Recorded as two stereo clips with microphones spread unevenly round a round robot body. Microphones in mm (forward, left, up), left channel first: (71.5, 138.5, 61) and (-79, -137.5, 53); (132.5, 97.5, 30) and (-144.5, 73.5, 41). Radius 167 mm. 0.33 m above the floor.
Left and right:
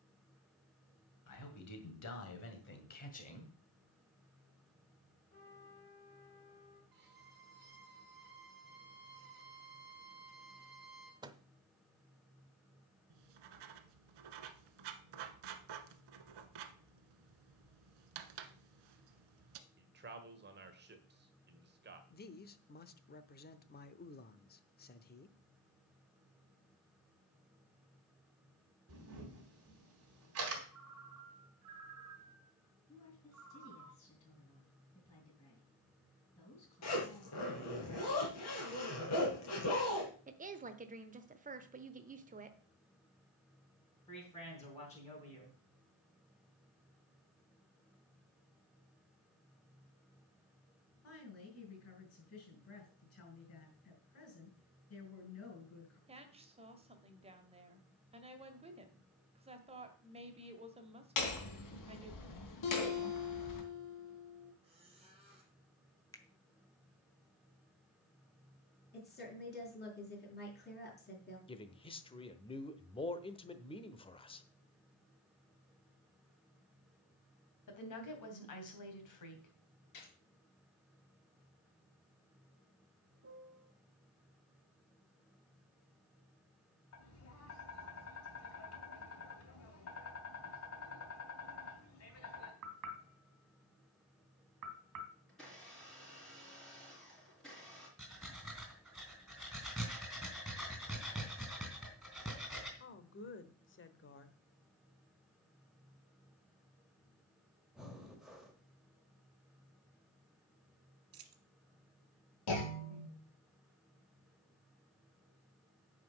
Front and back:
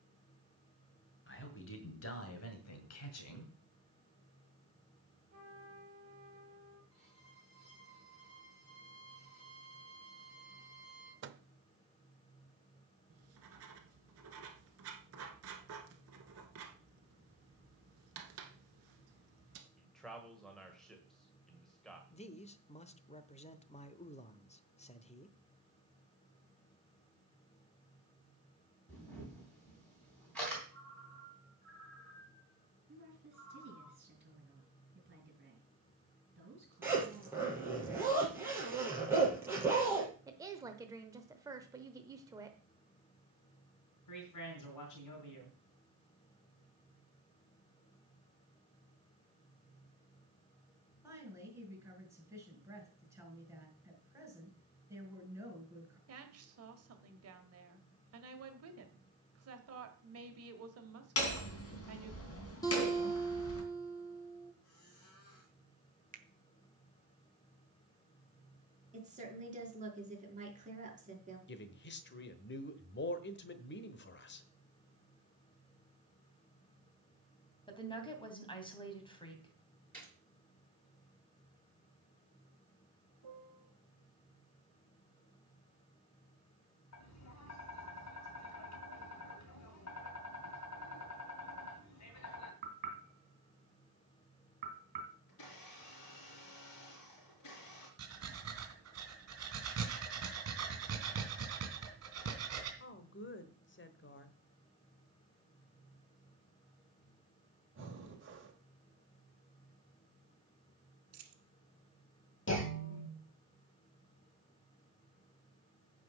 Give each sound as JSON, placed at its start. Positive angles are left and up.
{"t": 1.3, "sound": "a man speaking", "azimuth_deg": 45, "distance_m": 2.5}
{"t": 5.3, "sound": "a trumpet", "azimuth_deg": 125, "distance_m": 5.5}
{"t": 6.9, "sound": "a violin", "azimuth_deg": -65, "distance_m": 4.0}
{"t": 11.2, "sound": "a microwave", "azimuth_deg": 175, "distance_m": 0.7}
{"t": 13.1, "sound": "writing", "azimuth_deg": -125, "distance_m": 0.9}
{"t": 19.8, "sound": "a man speaking", "azimuth_deg": -80, "distance_m": 1.8}
{"t": 22.1, "sound": "a man speaking", "azimuth_deg": 40, "distance_m": 0.9}
{"t": 28.9, "sound": "a camera shutter", "azimuth_deg": -80, "distance_m": 3.5}
{"t": 30.7, "sound": "a ringtone", "azimuth_deg": -80, "distance_m": 3.0}
{"t": 32.9, "sound": "a woman speaking", "azimuth_deg": 130, "distance_m": 5.0}
{"t": 36.8, "sound": "a zipper", "azimuth_deg": 105, "distance_m": 4.5}
{"t": 40.3, "sound": "a woman speaking", "azimuth_deg": -105, "distance_m": 0.9}
{"t": 44.1, "sound": "a man speaking", "azimuth_deg": -20, "distance_m": 4.0}
{"t": 51.0, "sound": "a woman speaking", "azimuth_deg": 105, "distance_m": 5.5}
{"t": 56.1, "sound": "a woman speaking", "azimuth_deg": 175, "distance_m": 1.7}
{"t": 61.2, "sound": "hammering", "azimuth_deg": 35, "distance_m": 2.5}
{"t": 62.6, "sound": "a guitar", "azimuth_deg": 80, "distance_m": 2.5}
{"t": 64.6, "sound": "a squeak", "azimuth_deg": -45, "distance_m": 3.5}
{"t": 66.1, "sound": "a finger snap", "azimuth_deg": 135, "distance_m": 1.2}
{"t": 68.9, "sound": "a woman speaking", "azimuth_deg": 120, "distance_m": 5.0}
{"t": 71.5, "sound": "a man speaking", "azimuth_deg": -5, "distance_m": 1.0}
{"t": 77.7, "sound": "a woman speaking", "azimuth_deg": 75, "distance_m": 3.0}
{"t": 79.9, "sound": "a gunshot", "azimuth_deg": 90, "distance_m": 6.0}
{"t": 83.2, "sound": "a piano", "azimuth_deg": -175, "distance_m": 1.4}
{"t": 86.9, "sound": "tapping", "azimuth_deg": 20, "distance_m": 3.0}
{"t": 92.6, "sound": "knocking", "azimuth_deg": -115, "distance_m": 2.0}
{"t": 95.3, "sound": "a blender", "azimuth_deg": -25, "distance_m": 4.0}
{"t": 98.0, "sound": "breathing", "azimuth_deg": 150, "distance_m": 3.0}
{"t": 102.8, "sound": "a woman speaking", "azimuth_deg": 25, "distance_m": 1.2}
{"t": 107.8, "sound": "breathing", "azimuth_deg": 155, "distance_m": 2.0}
{"t": 111.1, "sound": "a dropped coin", "azimuth_deg": -135, "distance_m": 1.4}
{"t": 112.5, "sound": "a clunk", "azimuth_deg": 50, "distance_m": 2.5}